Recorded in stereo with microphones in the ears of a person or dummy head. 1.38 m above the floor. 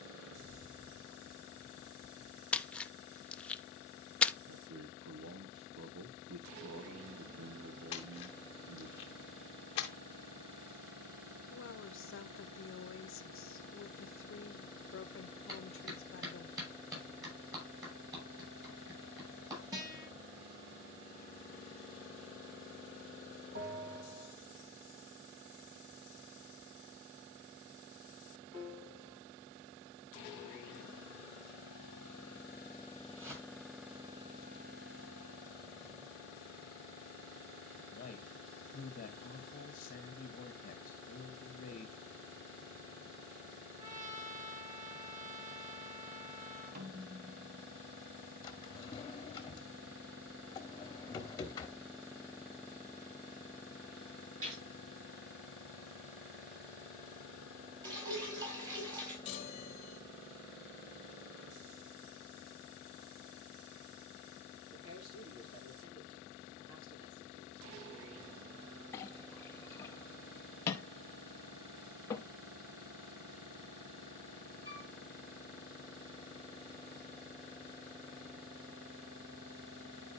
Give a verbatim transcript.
South of the oasis, with the three broken palm trees by them. Light through that awful sandy vortex, through the rage. Prepare studios that you attended to. Hostile messages.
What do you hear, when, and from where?
0.3 s a rattle: 35° left (ahead or behind), 1.9 m
2.5 s a splash: 5° left (ahead or behind), 0.6 m
4.5 s a man speaking: 75° right (ahead or behind), 0.7 m
7.9 s a splash: 30° left (ahead or behind), 1.3 m
11.5 s a woman speaking: 60° left (ahead or behind), 0.9 m
15.5 s a clap: 20° right (ahead or behind), 7.5 m
19.7 s a guitar: 25° right (ahead or behind), 8.5 m
23.6 s a bell: 65° right (ahead or behind), 4 m
28.5 s a piano: 35° right (ahead or behind), 2 m
33.2 s a whoosh: 15° right (ahead or behind), 3.5 m
37.9 s a man speaking: 45° left (ahead or behind), 1.6 m
43.8 s a trumpet: 20° right (ahead or behind), 2.5 m
46.8 s a snare drum: 50° right (ahead or behind), 1.4 m
48.4 s a drawer: 25° left (ahead or behind), 1.3 m
54.4 s a gunshot: 45° right (ahead or behind), 7.5 m
57.8 s dripping: 25° right (ahead or behind), 5 m
59.2 s a chime: 30° left (ahead or behind), 0.6 m
64.7 s a man speaking: 45° right (ahead or behind), 3.5 m
68.9 s a clink: 15° left (ahead or behind), 0.7 m
74.7 s a flute: 20° right (ahead or behind), 3.5 m